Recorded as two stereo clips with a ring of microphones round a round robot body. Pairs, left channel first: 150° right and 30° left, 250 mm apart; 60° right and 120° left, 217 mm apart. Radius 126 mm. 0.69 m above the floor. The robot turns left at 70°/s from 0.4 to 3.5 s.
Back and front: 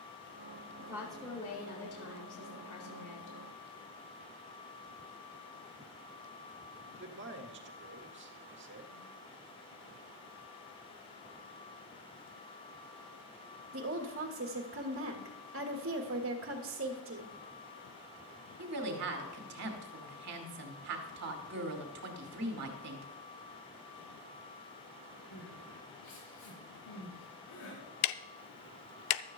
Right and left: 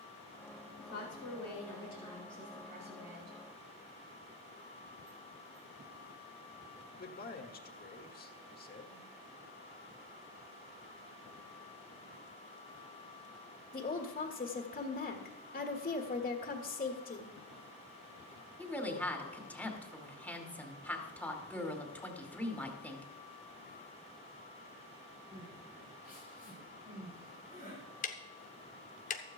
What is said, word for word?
Flocks were away in other times, as the parson read. Goodbye, Mister Graves, he said. The old foxes have come back, out of fear for their cubs' safety. He really had a contempt for what a handsome, half-taught girl of twenty-three might think.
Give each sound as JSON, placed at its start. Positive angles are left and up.
{"t": 0.8, "sound": "a woman speaking", "azimuth_deg": -40, "distance_m": 2.5}
{"t": 7.0, "sound": "a man speaking", "azimuth_deg": -15, "distance_m": 1.7}
{"t": 13.7, "sound": "a woman speaking", "azimuth_deg": -15, "distance_m": 1.7}
{"t": 18.6, "sound": "a woman speaking", "azimuth_deg": 20, "distance_m": 2.0}
{"t": 25.3, "sound": "crying", "azimuth_deg": -175, "distance_m": 5.0}
{"t": 28.0, "sound": "ticking", "azimuth_deg": -125, "distance_m": 0.6}